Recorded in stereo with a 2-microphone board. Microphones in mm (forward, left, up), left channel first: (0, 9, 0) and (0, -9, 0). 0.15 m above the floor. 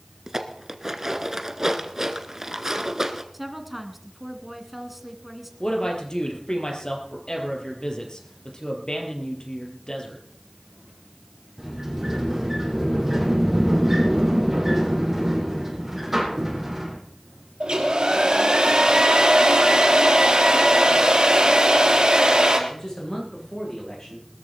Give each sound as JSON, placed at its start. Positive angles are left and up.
{"t": 0.3, "sound": "dishes clattering", "side_deg": -30, "distance_m": 1.1}
{"t": 3.3, "sound": "a woman speaking", "side_deg": -5, "distance_m": 1.7}
{"t": 5.6, "sound": "a man speaking", "side_deg": 50, "distance_m": 4.0}
{"t": 11.6, "sound": "a sliding door", "side_deg": -20, "distance_m": 6.0}
{"t": 17.6, "sound": "a hair dryer", "side_deg": -60, "distance_m": 3.5}
{"t": 22.7, "sound": "a man speaking", "side_deg": 40, "distance_m": 9.0}